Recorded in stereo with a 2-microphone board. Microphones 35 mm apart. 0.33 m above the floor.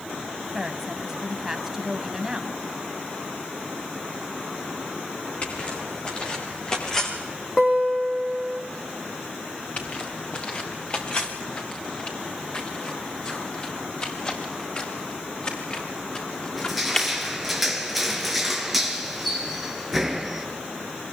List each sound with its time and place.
0.5 s a woman speaking: 10° right (ahead or behind), 2.5 m
5.4 s footsteps: 35° left (ahead or behind), 7.5 m; by 7.1 s 20° left (ahead or behind), 7 m
7.6 s a guitar: 10° left (ahead or behind), 5.5 m
9.8 s footsteps: 35° left (ahead or behind), 3 m; by 17.4 s 25° left (ahead or behind), 7 m
16.6 s crushing: centre (ahead or behind), 3 m